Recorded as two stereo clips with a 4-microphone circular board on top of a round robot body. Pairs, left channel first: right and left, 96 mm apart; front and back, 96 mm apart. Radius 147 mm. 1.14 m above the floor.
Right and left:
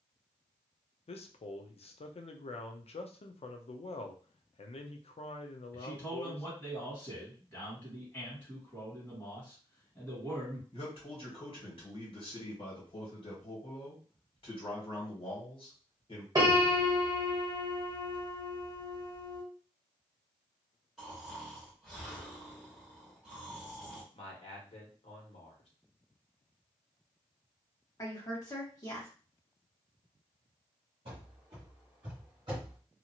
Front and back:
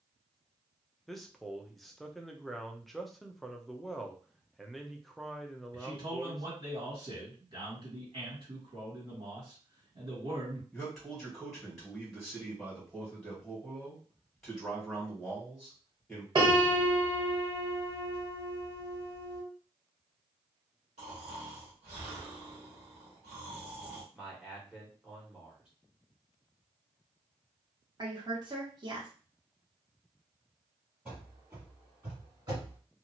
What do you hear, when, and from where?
1.1 s a man speaking: 90° right, 0.6 m
5.7 s a man speaking: 150° right, 1.9 m
10.7 s a man speaking: 90° right, 1.7 m
16.4 s a piano: 145° left, 1.3 m
21.0 s snoring: straight behind, 1.1 m
24.1 s a man speaking: 100° right, 1.4 m
28.0 s a woman speaking: 140° right, 1.5 m
31.1 s running footsteps: 110° left, 1.3 m; by 32.8 s 135° left, 1.8 m